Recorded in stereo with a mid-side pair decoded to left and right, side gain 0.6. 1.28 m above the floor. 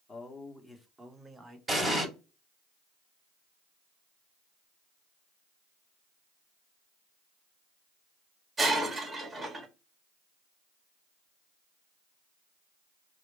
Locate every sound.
0.1 s a man speaking: 25° left, 1.1 m; by 1.6 s 20° right, 1.6 m
1.7 s an explosion: 15° right, 1.6 m
8.6 s breaking glass: 20° right, 1.3 m